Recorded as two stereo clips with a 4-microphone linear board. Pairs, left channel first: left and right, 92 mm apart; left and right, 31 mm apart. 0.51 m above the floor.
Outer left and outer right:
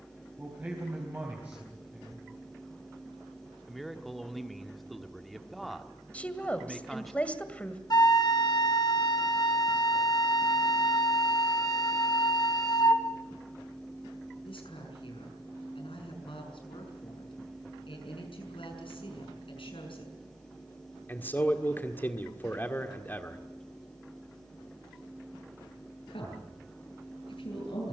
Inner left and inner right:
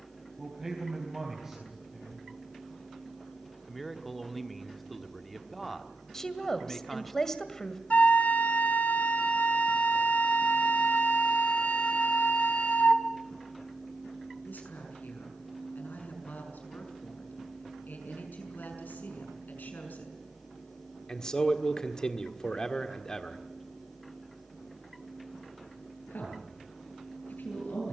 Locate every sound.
0.4 s a man speaking: 20° right (ahead or behind), 4 m
3.7 s a man speaking: centre (ahead or behind), 1.3 m
6.1 s a woman speaking: 15° left (ahead or behind), 2.0 m
7.9 s a flute: 50° left (ahead or behind), 1.7 m
14.4 s a woman speaking: 75° left (ahead or behind), 6.5 m
21.1 s a man speaking: 20° left (ahead or behind), 1.6 m
26.1 s a man speaking: 75° left (ahead or behind), 10 m